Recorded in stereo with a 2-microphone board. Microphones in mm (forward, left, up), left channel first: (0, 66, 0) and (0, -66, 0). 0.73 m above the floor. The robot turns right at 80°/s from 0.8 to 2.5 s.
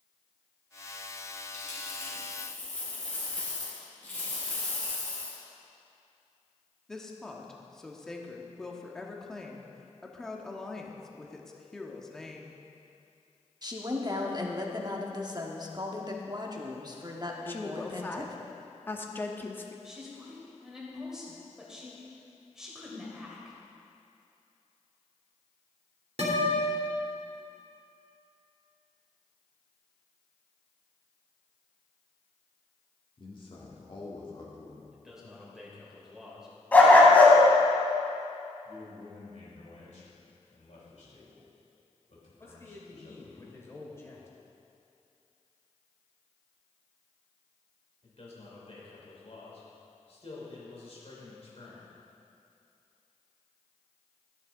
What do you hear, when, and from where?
1.5 s a dropped coin: 90° left, 3.5 m; by 5.4 s 165° left, 3.5 m
6.9 s a woman speaking: 5° left (ahead or behind), 1.1 m
13.6 s a woman speaking: 35° right (ahead or behind), 1.2 m
17.5 s a woman speaking: 15° left (ahead or behind), 0.9 m
19.8 s a woman speaking: 5° right (ahead or behind), 3 m
26.2 s a guitar: 60° right (ahead or behind), 2.5 m
33.2 s a man speaking: 40° left (ahead or behind), 1.5 m
34.9 s a man speaking: 5° right (ahead or behind), 3 m
36.7 s a dog barking: 15° left (ahead or behind), 1.9 m
38.6 s a man speaking: 65° left (ahead or behind), 4.5 m
42.4 s a man speaking: 20° left (ahead or behind), 2.5 m
48.0 s a man speaking: 55° left (ahead or behind), 3 m